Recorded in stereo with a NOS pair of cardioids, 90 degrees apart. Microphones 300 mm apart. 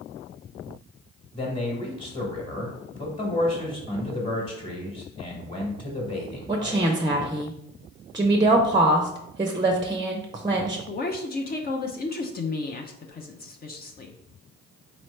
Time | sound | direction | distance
1.3 | a man speaking | 15° left | 1.2 m
6.5 | a woman speaking | 15° right | 0.6 m
10.9 | a woman speaking | 35° left | 0.5 m